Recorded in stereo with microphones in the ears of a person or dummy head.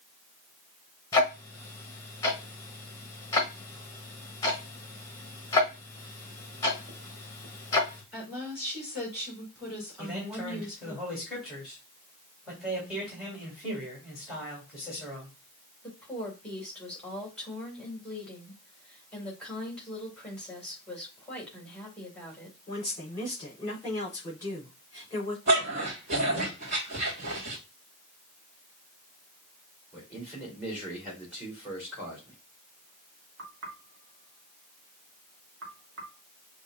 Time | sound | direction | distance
1.1 | ticking | 20° left (ahead or behind) | 1.2 m
8.1 | a woman speaking | 10° right (ahead or behind) | 3.5 m
10.0 | a man speaking | 5° right (ahead or behind) | 3 m
15.8 | a woman speaking | 5° left (ahead or behind) | 2.5 m
22.7 | a woman speaking | 15° left (ahead or behind) | 4 m
25.5 | a dog barking | 40° right (ahead or behind) | 1.7 m
29.9 | a man speaking | 5° right (ahead or behind) | 3 m
33.4 | knocking | 60° right (ahead or behind) | 1.9 m